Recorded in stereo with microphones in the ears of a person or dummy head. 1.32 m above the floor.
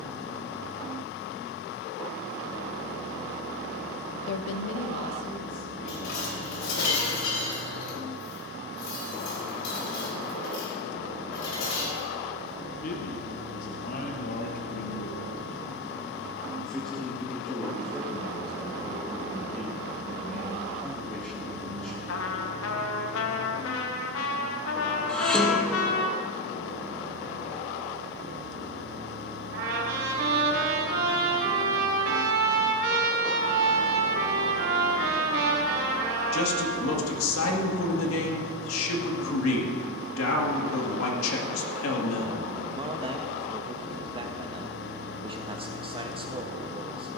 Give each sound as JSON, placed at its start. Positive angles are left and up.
{"t": 4.3, "sound": "a woman speaking", "side_deg": 55, "distance_m": 0.6}
{"t": 5.9, "sound": "dishes clattering", "side_deg": 70, "distance_m": 4.0}
{"t": 12.8, "sound": "a man speaking", "side_deg": 50, "distance_m": 1.0}
{"t": 16.6, "sound": "a man speaking", "side_deg": 5, "distance_m": 1.8}
{"t": 22.1, "sound": "a trumpet", "side_deg": 80, "distance_m": 1.1}
{"t": 25.1, "sound": "dishes clattering", "side_deg": 5, "distance_m": 1.1}
{"t": 29.5, "sound": "a trumpet", "side_deg": -70, "distance_m": 4.0}
{"t": 36.3, "sound": "a man speaking", "side_deg": 85, "distance_m": 2.0}
{"t": 42.7, "sound": "a man speaking", "side_deg": -25, "distance_m": 1.0}